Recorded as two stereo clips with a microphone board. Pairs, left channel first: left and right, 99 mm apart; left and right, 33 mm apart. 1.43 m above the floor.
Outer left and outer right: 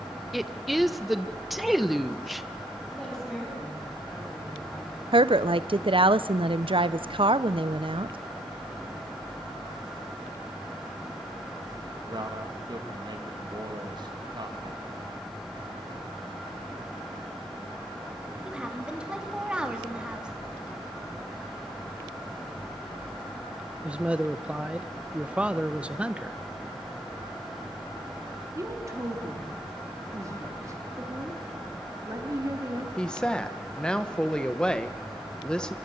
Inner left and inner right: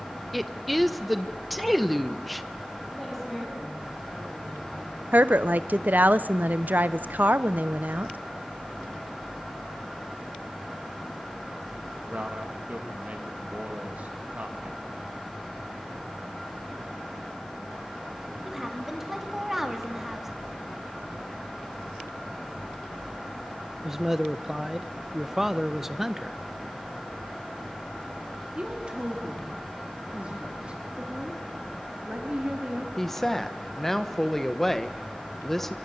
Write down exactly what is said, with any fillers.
It is the deluge. Let us move. Herbert liked it that Allison let him drive his car when they went out. Rob, I could make it boil. You haven't been twenty-four hours in the house. His mother replied, "Your father was a hunter." You told me. Let me hear the answer. He sat, now fully awake, listening.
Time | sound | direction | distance
0.3 | a woman speaking | centre (ahead or behind) | 1.0 m
2.9 | a woman speaking | 5° left (ahead or behind) | 7 m
5.1 | a woman speaking | 60° right (ahead or behind) | 0.7 m
12.0 | a man speaking | 50° right (ahead or behind) | 2.5 m
18.4 | a woman speaking | 10° right (ahead or behind) | 2.5 m
23.8 | a man speaking | 10° right (ahead or behind) | 0.7 m
28.6 | a woman speaking | 30° right (ahead or behind) | 3.5 m
33.0 | a woman speaking | 10° left (ahead or behind) | 1.2 m